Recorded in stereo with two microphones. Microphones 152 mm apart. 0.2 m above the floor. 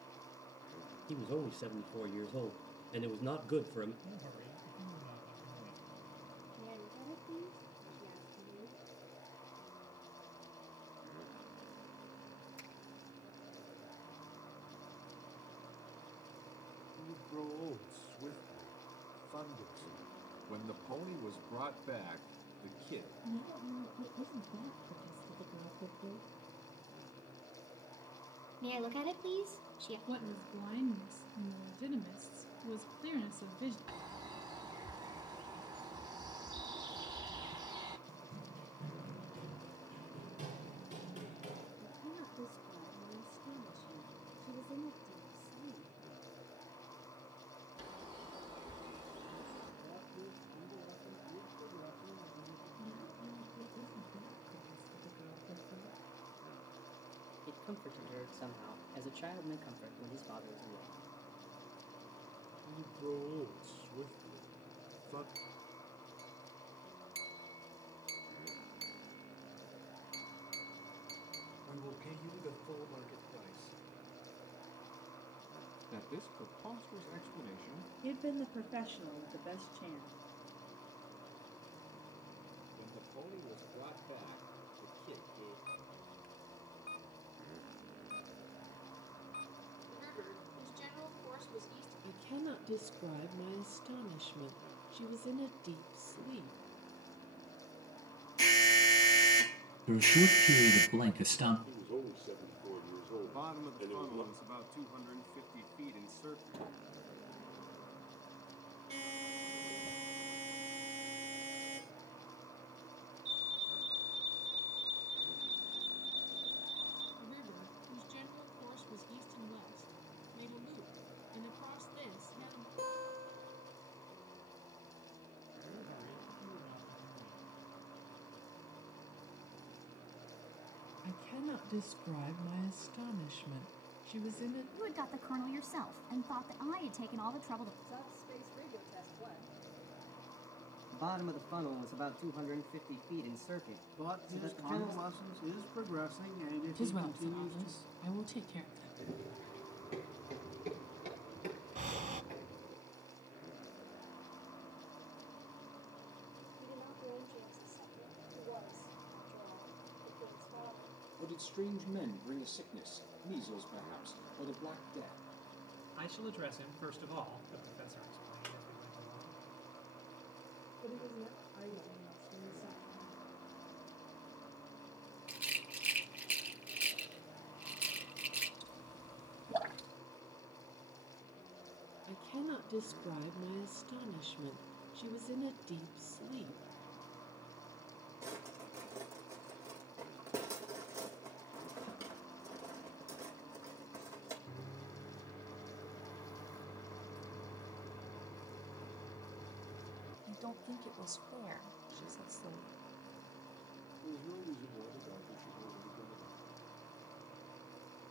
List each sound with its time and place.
1.1 s a man speaking: 25° left (ahead or behind), 2.5 m
4.0 s a man speaking: 65° right (ahead or behind), 3.5 m
6.6 s a woman speaking: 25° right (ahead or behind), 8.5 m
12.6 s a finger snap: 15° right (ahead or behind), 8.5 m
17.0 s a man speaking: 15° left (ahead or behind), 1.2 m
20.5 s a man speaking: 30° right (ahead or behind), 2 m
23.2 s a woman speaking: 40° right (ahead or behind), 5 m
28.6 s a woman speaking: 35° right (ahead or behind), 1.9 m
30.1 s a woman speaking: 30° right (ahead or behind), 3.5 m
33.9 s a bird: 30° right (ahead or behind), 0.9 m
38.1 s running footsteps: 75° right (ahead or behind), 4 m; by 41.7 s 50° right (ahead or behind), 5 m
41.8 s a woman speaking: 20° right (ahead or behind), 7 m
47.8 s a bird: 30° right (ahead or behind), 7 m
49.8 s a man speaking: 50° right (ahead or behind), 4.5 m
52.8 s a woman speaking: 10° left (ahead or behind), 2.5 m
57.5 s a man speaking: 20° right (ahead or behind), 3 m
62.6 s a man speaking: 40° right (ahead or behind), 2.5 m
65.3 s a clink: 25° left (ahead or behind), 3 m
71.7 s a man speaking: 5° left (ahead or behind), 4 m
75.9 s a man speaking: 10° right (ahead or behind), 1.2 m
78.0 s a woman speaking: 15° right (ahead or behind), 4.5 m
82.8 s a man speaking: 40° right (ahead or behind), 3 m
85.7 s a camera shutter: 85° left, 0.7 m
89.9 s a woman speaking: 5° right (ahead or behind), 8 m
92.0 s a woman speaking: 40° right (ahead or behind), 3.5 m
98.4 s an alarm: 25° left (ahead or behind), 1.0 m
99.9 s a man speaking: 70° right (ahead or behind), 4.5 m
101.7 s a man speaking: 45° right (ahead or behind), 5.5 m
103.2 s a man speaking: 15° right (ahead or behind), 1.3 m
106.5 s a sliding door: 45° right (ahead or behind), 5 m
108.9 s a buzzer: 45° right (ahead or behind), 8 m
113.2 s a fire alarm: 10° right (ahead or behind), 6.5 m
117.2 s a woman speaking: 45° right (ahead or behind), 2 m
122.8 s a guitar: 80° right, 6 m
125.7 s a man speaking: 70° right (ahead or behind), 6.5 m
131.0 s a woman speaking: 60° right (ahead or behind), 3.5 m
134.7 s a woman speaking: 20° right (ahead or behind), 1.2 m
137.8 s a woman speaking: 15° right (ahead or behind), 7.5 m
140.9 s a man speaking: 20° right (ahead or behind), 1.3 m
144.0 s a man speaking: 20° right (ahead or behind), 2.5 m
146.8 s a woman speaking: 30° left (ahead or behind), 1.4 m
149.0 s running footsteps: 40° right (ahead or behind), 10 m; by 152.8 s 55° right (ahead or behind), 11 m
151.8 s breathing: 55° right (ahead or behind), 0.6 m
156.6 s a woman speaking: 80° right, 9.5 m
161.2 s a man speaking: 30° right (ahead or behind), 6 m
166.0 s a man speaking: 30° right (ahead or behind), 2.5 m
168.4 s a squeak: 10° left (ahead or behind), 2.5 m
170.8 s a woman speaking: 5° left (ahead or behind), 4.5 m
175.3 s a rattle: 10° right (ahead or behind), 0.9 m
178.6 s a pop: 15° right (ahead or behind), 9.5 m
182.1 s a woman speaking: 40° right (ahead or behind), 2.5 m
188.2 s a drawer: 20° right (ahead or behind), 2.5 m
194.5 s a microwave: 25° left (ahead or behind), 1.0 m
200.3 s a woman speaking: 25° right (ahead or behind), 1.6 m
204.0 s a man speaking: centre (ahead or behind), 3 m